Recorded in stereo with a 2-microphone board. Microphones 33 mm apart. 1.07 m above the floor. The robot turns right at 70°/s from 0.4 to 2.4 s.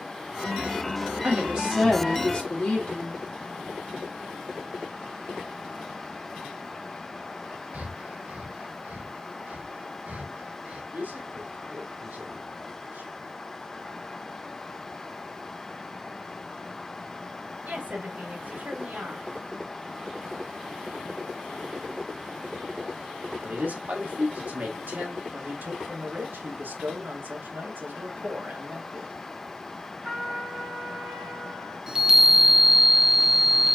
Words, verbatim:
I never said I disbelieved him. Yes, said the Phoenix, you certainly are. It is quite a feat to make ten when we took from the rich who bestowed on such knights as were poor and nectar.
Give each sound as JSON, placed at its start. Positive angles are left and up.
{"t": 1.2, "sound": "a woman speaking", "azimuth_deg": -55, "distance_m": 2.5}
{"t": 7.7, "sound": "breathing", "side_deg": -50, "distance_m": 0.7}
{"t": 10.9, "sound": "a man speaking", "side_deg": -75, "distance_m": 2.5}
{"t": 17.6, "sound": "a woman speaking", "side_deg": -60, "distance_m": 2.5}
{"t": 23.4, "sound": "a man speaking", "side_deg": -65, "distance_m": 2.0}
{"t": 25.3, "sound": "a man speaking", "side_deg": -75, "distance_m": 1.5}
{"t": 30.0, "sound": "a trumpet", "side_deg": -25, "distance_m": 3.5}
{"t": 31.9, "sound": "a chime", "side_deg": -15, "distance_m": 0.9}